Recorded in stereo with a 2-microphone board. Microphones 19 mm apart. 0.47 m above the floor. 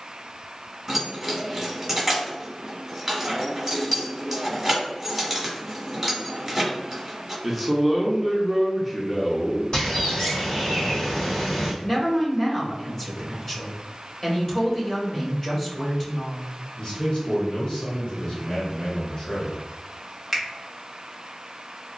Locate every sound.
0.9 s keys jangling: centre (ahead or behind), 1.4 m
7.4 s a man speaking: centre (ahead or behind), 0.8 m
9.7 s a bird: 60° left (ahead or behind), 1.9 m
11.8 s a woman speaking: 25° left (ahead or behind), 1.6 m
16.8 s a man speaking: 60° left (ahead or behind), 1.7 m
20.3 s a finger snap: 5° left (ahead or behind), 0.9 m